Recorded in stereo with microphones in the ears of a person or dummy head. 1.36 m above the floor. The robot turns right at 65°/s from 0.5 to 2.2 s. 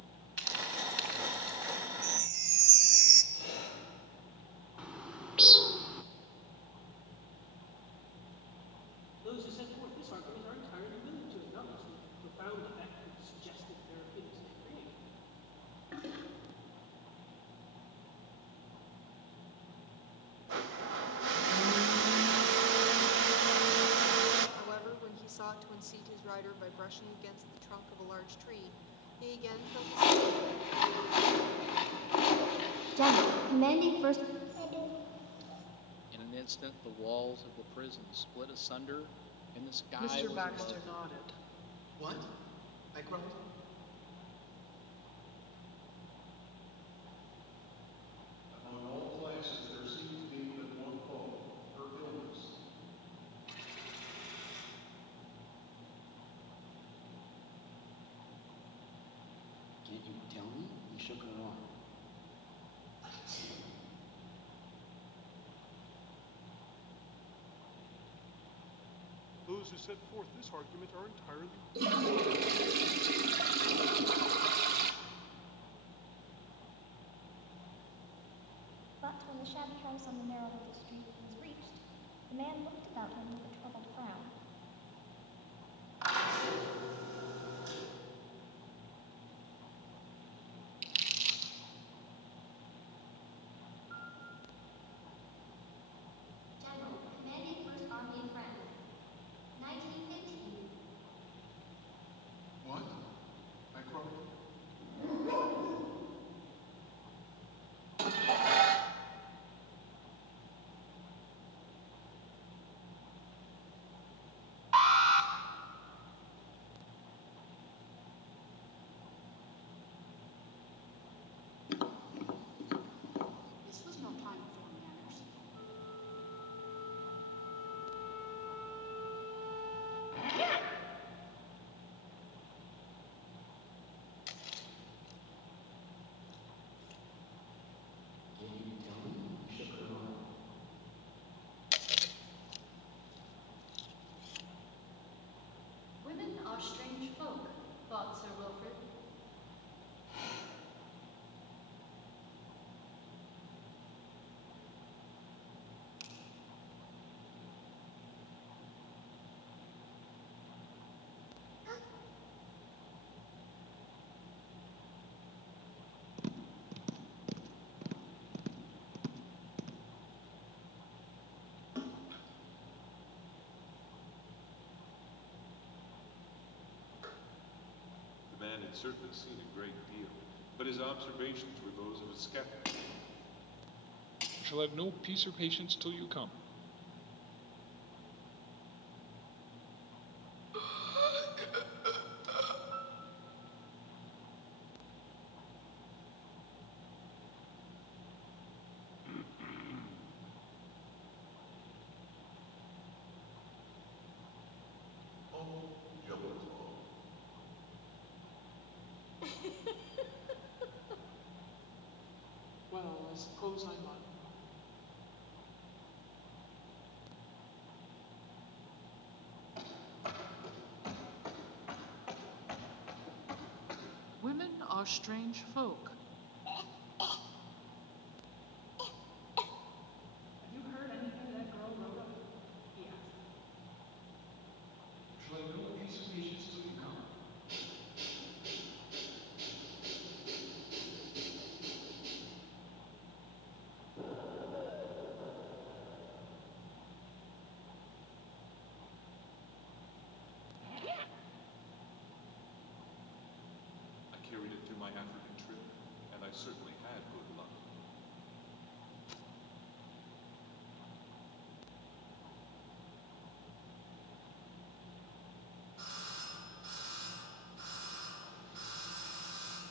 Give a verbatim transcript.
Those who set forth this argument are entirely willing to acknowledge the profound effect that suggestive therapeutics may create. However, when he sought to unseat his rider by brushing against the trunk of a large tree, he again felt his General, commanding first... In an instant, the walls of the prison split asunder, and the sky Mister was Baxter above. nodded. What? I grumbled. Among all classes, there seems to be but one foe, her illness. Can't you tell me? He shook her arm. Those who set forth this argument are entirely... But when the shabby house on the narrow little street was reached, the man looked about him with a troubled frown. General, commanding First Army of France. nineteen fifteen. What? I grumbled. This was no time for manners. Women are strange folk, thought Sir Wilfrid. The man had certainly seen a great deal, but his observations were those of a skeptic. I shall have no peace or patience till you come. Well, I suppose I might. Women are strange folk. Have you heard anything that girl wrote of? He asked. Shall I have no peace or patience till you come? Carried it through my African trip, and I certainly had good luck.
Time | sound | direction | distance
0.4 | frying | 55° right (ahead or behind) | 1.9 m
2.0 | a chime | 45° right (ahead or behind) | 0.8 m
3.3 | breathing | 60° left (ahead or behind) | 5.5 m
4.8 | a bird | 5° right (ahead or behind) | 0.5 m
9.2 | a man speaking | 30° left (ahead or behind) | 4.5 m
15.9 | a toilet flushing | 5° right (ahead or behind) | 3.5 m
20.5 | a blender | 60° right (ahead or behind) | 1.0 m
24.6 | a woman speaking | 70° left (ahead or behind) | 0.8 m
29.5 | a drawer | 35° left (ahead or behind) | 3.5 m
33.0 | a woman speaking | 80° right | 1.3 m
34.4 | a child speaking | 65° right (ahead or behind) | 3.5 m
36.1 | a man speaking | 45° left (ahead or behind) | 0.6 m
40.0 | a woman speaking | 5° left (ahead or behind) | 1.9 m
42.0 | a man speaking | 65° right (ahead or behind) | 3.5 m
48.5 | a man speaking | 15° right (ahead or behind) | 7 m
53.5 | a dropped coin | 45° right (ahead or behind) | 9.5 m
59.9 | a man speaking | 25° left (ahead or behind) | 3 m
63.0 | a sneeze | 85° right | 9 m
69.5 | a man speaking | 5° left (ahead or behind) | 0.6 m
71.8 | a toilet flushing | 45° right (ahead or behind) | 1.1 m
79.0 | a woman speaking | 40° right (ahead or behind) | 1.4 m
86.0 | a drill | 85° right | 7.5 m
90.8 | crumpling | 35° right (ahead or behind) | 1.3 m
93.9 | a piano | 45° right (ahead or behind) | 6.5 m
96.6 | a woman speaking | 85° right | 8.5 m
102.6 | a man speaking | 15° left (ahead or behind) | 7.5 m
104.8 | a dog barking | 20° right (ahead or behind) | 10 m
108.0 | dishes clattering | 40° right (ahead or behind) | 0.7 m
114.7 | an alarm | 35° right (ahead or behind) | 1.1 m
121.7 | tapping | 50° left (ahead or behind) | 0.9 m
123.6 | a woman speaking | 85° right | 4 m
125.5 | a flute | 75° right (ahead or behind) | 4.5 m
130.1 | a zipper | 40° left (ahead or behind) | 2.5 m
134.3 | chewing | 55° left (ahead or behind) | 2.5 m
138.3 | a man speaking | 50° right (ahead or behind) | 5 m
141.7 | chewing | 40° left (ahead or behind) | 0.7 m
146.0 | a woman speaking | 5° right (ahead or behind) | 7.5 m
150.1 | breathing | 50° left (ahead or behind) | 3.5 m
156.0 | a finger snap | 60° right (ahead or behind) | 3.5 m
161.7 | a gasp | 55° right (ahead or behind) | 1.1 m
166.2 | tapping | 35° right (ahead or behind) | 0.7 m
171.8 | a splash | 10° right (ahead or behind) | 1.4 m
178.3 | a man speaking | 30° left (ahead or behind) | 2.5 m
182.7 | chopping | 10° left (ahead or behind) | 4.5 m
184.4 | a man speaking | 25° right (ahead or behind) | 0.7 m
190.5 | breathing | 55° right (ahead or behind) | 1.2 m
192.7 | a piano | 30° right (ahead or behind) | 1.1 m
199.1 | throat clearing | 35° left (ahead or behind) | 1.3 m
205.3 | a man speaking | 70° right (ahead or behind) | 5.5 m
209.2 | a giggle | 40° left (ahead or behind) | 1.3 m
212.7 | a woman speaking | 30° left (ahead or behind) | 4 m
219.6 | running footsteps | 40° right (ahead or behind) | 5 m
224.2 | a woman speaking | 75° right (ahead or behind) | 0.7 m
226.5 | a cough | 10° left (ahead or behind) | 1.3 m
230.4 | a woman speaking | 10° left (ahead or behind) | 4 m
235.2 | a man speaking | 65° right (ahead or behind) | 9.5 m
237.5 | breathing | 45° right (ahead or behind) | 3.5 m
244.0 | an explosion | 5° right (ahead or behind) | 0.6 m
250.6 | a zipper | 30° right (ahead or behind) | 0.6 m
254.1 | a man speaking | 30° left (ahead or behind) | 2.5 m
259.1 | tearing paper | 65° left (ahead or behind) | 1.0 m
265.8 | a doorbell | 55° right (ahead or behind) | 7.5 m